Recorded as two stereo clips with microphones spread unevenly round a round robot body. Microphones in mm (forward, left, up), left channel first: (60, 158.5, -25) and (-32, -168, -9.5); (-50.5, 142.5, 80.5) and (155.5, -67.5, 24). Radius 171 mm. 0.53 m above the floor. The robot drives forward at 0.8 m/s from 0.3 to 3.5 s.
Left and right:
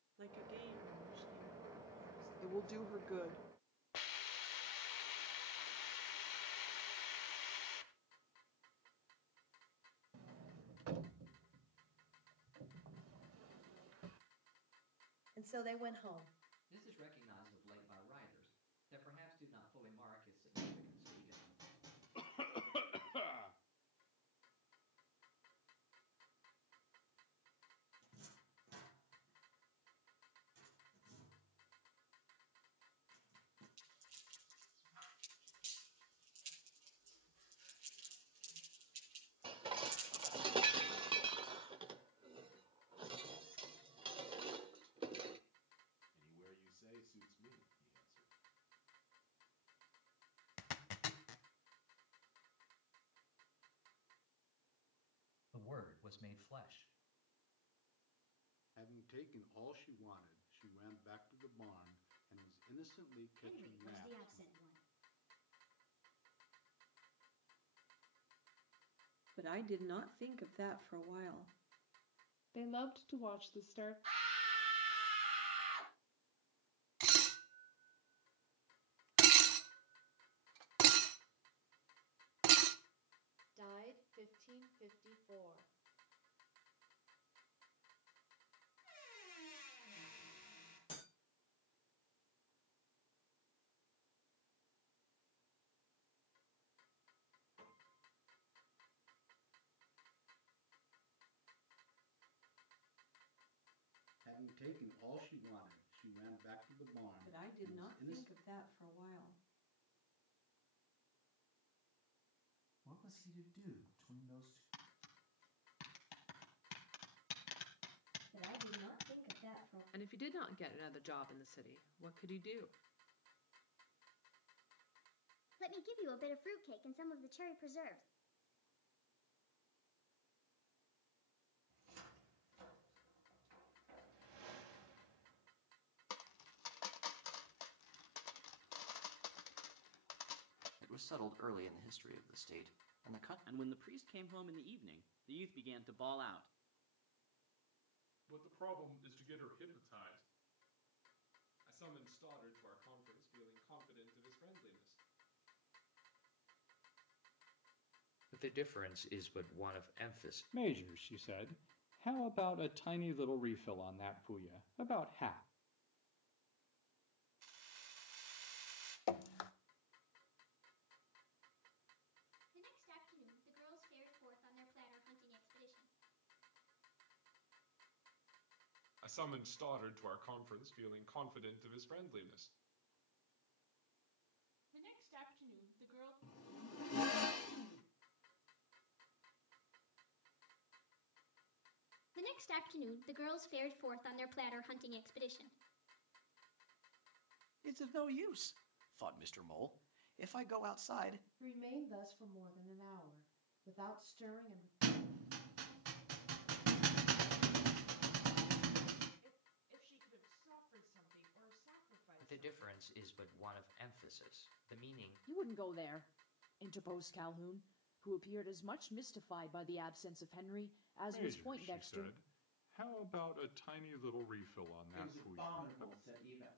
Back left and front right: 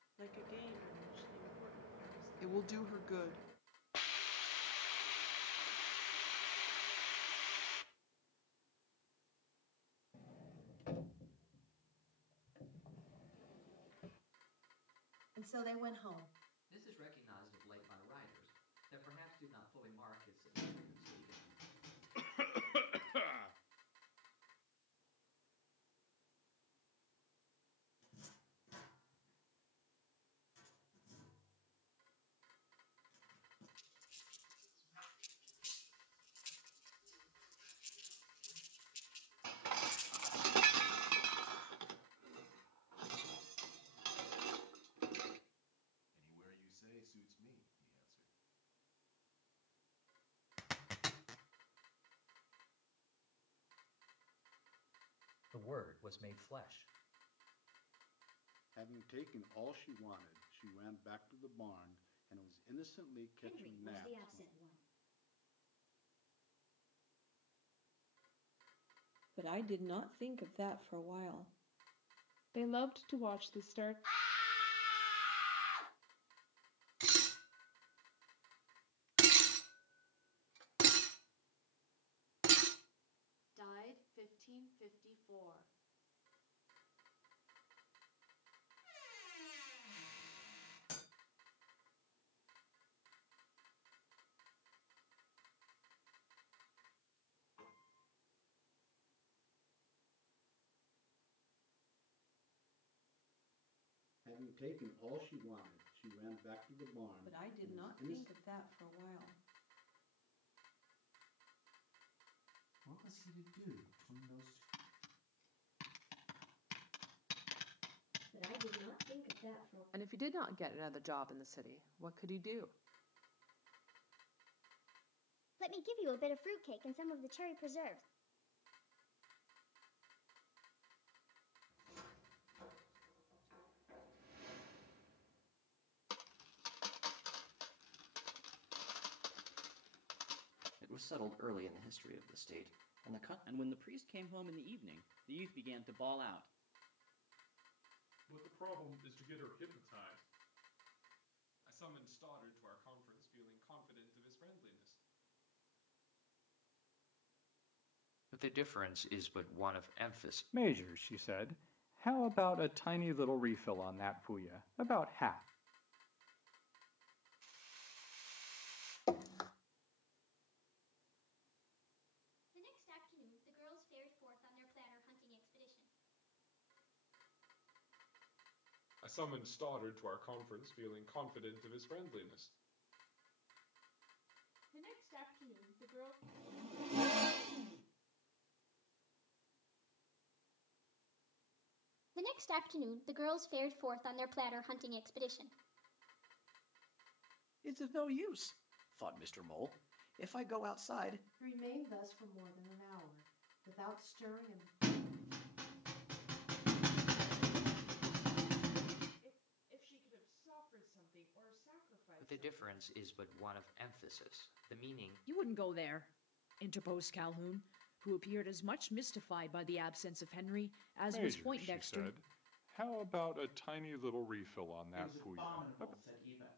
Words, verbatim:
Like a game in which the important part is the It will do her good. And so they went home. This is recognized of late by writers that perhaps do not fully mark its significance to the game. Anywhere you say suits me, he answered. The Word was made flesh. Having taken all she wanted, she ran back to the barn and was innocently catching Henry, naps. Where's the absent one? But I did not think of that for a while. They loved to watch the stark Died fifteen fifty-four. Having taken all she wanted, she ran back to the barn. But I did not think of that for a while. What was he to do between those two? But I did not think of that for a while. And if he did not get another job in the city, what could he do? Let me give you a bit of fruitcake and some of the cherry preserves. It was settled early in the history of the state, and the cut. And when the priest came home in the evening, the youth began to bawl out. But the problem is to get her hypnotized. I summoned Stoddard to our conference, feeling confident of his friendliness. But the difference is but one of emphasis. Major, she said, how about a tiny little refill on that puya? About half. The next afternoon, the girls fared forth on their planter hunting expedition. I summoned Stoddard to our conference, feeling confident of his friendliness. The next afternoon, the girl... The next afternoon, the girls fared forth on their planter hunting expedition. It's of no use, thought Mister Mole. If I go outside... He remained thus for more than an hour, without stirring and... She could have suffered something or sacrificed. But the difference is but one of emphasis. The meaning... You wouldn't go there, interposed Calhoun, who appeared as much mystified by the absence of Henry as Major, was Poindexter. She said, how about a tiny little refill on that puya? It was abominable, said Eva.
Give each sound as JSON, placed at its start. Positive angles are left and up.
{"t": 0.2, "sound": "a woman speaking", "azimuth_deg": -160, "distance_m": 1.5}
{"t": 2.4, "sound": "a woman speaking", "azimuth_deg": 130, "distance_m": 0.7}
{"t": 3.9, "sound": "a hiss", "azimuth_deg": 105, "distance_m": 1.0}
{"t": 10.1, "sound": "a sliding door", "azimuth_deg": -160, "distance_m": 0.6}
{"t": 15.4, "sound": "a woman speaking", "azimuth_deg": -35, "distance_m": 2.5}
{"t": 16.7, "sound": "a man speaking", "azimuth_deg": 180, "distance_m": 5.5}
{"t": 20.6, "sound": "a thud", "azimuth_deg": 175, "distance_m": 4.5}
{"t": 22.1, "sound": "a cough", "azimuth_deg": 125, "distance_m": 1.4}
{"t": 28.0, "sound": "a cupboard door", "azimuth_deg": -170, "distance_m": 6.0}
{"t": 33.8, "sound": "a rattle", "azimuth_deg": -155, "distance_m": 8.5}
{"t": 39.4, "sound": "dishes clattering", "azimuth_deg": -30, "distance_m": 1.0}
{"t": 46.1, "sound": "a man speaking", "azimuth_deg": 145, "distance_m": 5.5}
{"t": 50.6, "sound": "a zipper", "azimuth_deg": 45, "distance_m": 0.8}
{"t": 55.5, "sound": "a man speaking", "azimuth_deg": 50, "distance_m": 2.5}
{"t": 58.8, "sound": "a man speaking", "azimuth_deg": 100, "distance_m": 1.6}
{"t": 63.4, "sound": "a woman speaking", "azimuth_deg": -150, "distance_m": 8.5}
{"t": 69.4, "sound": "a woman speaking", "azimuth_deg": -70, "distance_m": 1.2}
{"t": 72.5, "sound": "a woman speaking", "azimuth_deg": 70, "distance_m": 0.9}
{"t": 74.0, "sound": "a scream", "azimuth_deg": 180, "distance_m": 5.5}
{"t": 77.0, "sound": "dishes clattering", "azimuth_deg": -80, "distance_m": 0.9}
{"t": 83.6, "sound": "a woman speaking", "azimuth_deg": -175, "distance_m": 2.5}
{"t": 88.8, "sound": "a squeak", "azimuth_deg": 140, "distance_m": 5.5}
{"t": 90.9, "sound": "breaking glass", "azimuth_deg": 150, "distance_m": 10.0}
{"t": 97.6, "sound": "a piano", "azimuth_deg": 180, "distance_m": 6.5}
{"t": 104.2, "sound": "a man speaking", "azimuth_deg": -125, "distance_m": 7.5}
{"t": 107.2, "sound": "a woman speaking", "azimuth_deg": 115, "distance_m": 4.5}
{"t": 112.8, "sound": "a man speaking", "azimuth_deg": 165, "distance_m": 4.0}
{"t": 114.7, "sound": "tapping", "azimuth_deg": 100, "distance_m": 2.5}
{"t": 118.3, "sound": "a woman speaking", "azimuth_deg": -155, "distance_m": 7.0}
{"t": 119.9, "sound": "a woman speaking", "azimuth_deg": 25, "distance_m": 1.0}
{"t": 125.6, "sound": "a woman speaking", "azimuth_deg": 65, "distance_m": 1.1}
{"t": 131.7, "sound": "a cupboard door", "azimuth_deg": -135, "distance_m": 5.0}
{"t": 134.0, "sound": "a whoosh", "azimuth_deg": -100, "distance_m": 2.5}
{"t": 136.1, "sound": "a dropped coin", "azimuth_deg": 100, "distance_m": 1.1}
{"t": 140.8, "sound": "a man speaking", "azimuth_deg": -90, "distance_m": 1.2}
{"t": 143.5, "sound": "a man speaking", "azimuth_deg": -65, "distance_m": 0.8}
{"t": 148.3, "sound": "a man speaking", "azimuth_deg": -160, "distance_m": 8.5}
{"t": 151.7, "sound": "a man speaking", "azimuth_deg": 130, "distance_m": 6.5}
{"t": 158.3, "sound": "a man speaking", "azimuth_deg": 130, "distance_m": 1.2}
{"t": 160.5, "sound": "a man speaking", "azimuth_deg": 35, "distance_m": 0.8}
{"t": 167.4, "sound": "keys jangling", "azimuth_deg": -105, "distance_m": 3.0}
{"t": 169.1, "sound": "dripping", "azimuth_deg": 55, "distance_m": 0.7}
{"t": 172.5, "sound": "a woman speaking", "azimuth_deg": -165, "distance_m": 5.0}
{"t": 179.0, "sound": "a man speaking", "azimuth_deg": -145, "distance_m": 2.0}
{"t": 184.7, "sound": "a woman speaking", "azimuth_deg": -140, "distance_m": 6.5}
{"t": 186.2, "sound": "a zipper", "azimuth_deg": 25, "distance_m": 2.0}
{"t": 192.2, "sound": "a woman speaking", "azimuth_deg": 20, "distance_m": 1.6}
{"t": 197.6, "sound": "a man speaking", "azimuth_deg": -125, "distance_m": 0.9}
{"t": 201.4, "sound": "a woman speaking", "azimuth_deg": 180, "distance_m": 5.5}
{"t": 204.8, "sound": "a thud", "azimuth_deg": -130, "distance_m": 1.9}
{"t": 209.2, "sound": "a woman speaking", "azimuth_deg": -155, "distance_m": 8.5}
{"t": 212.2, "sound": "a man speaking", "azimuth_deg": 105, "distance_m": 1.7}
{"t": 215.3, "sound": "a woman speaking", "azimuth_deg": 120, "distance_m": 0.6}
{"t": 221.1, "sound": "a man speaking", "azimuth_deg": 35, "distance_m": 1.1}
{"t": 224.9, "sound": "a woman speaking", "azimuth_deg": 135, "distance_m": 8.5}